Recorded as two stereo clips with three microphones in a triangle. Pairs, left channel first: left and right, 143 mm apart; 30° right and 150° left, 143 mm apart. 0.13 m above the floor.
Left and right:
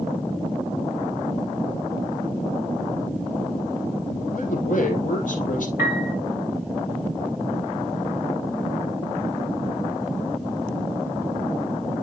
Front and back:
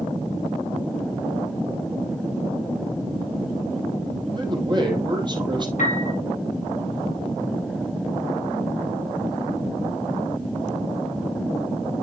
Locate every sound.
4.3 s a man speaking: 95° left, 3 m
5.8 s a piano: 20° right, 3 m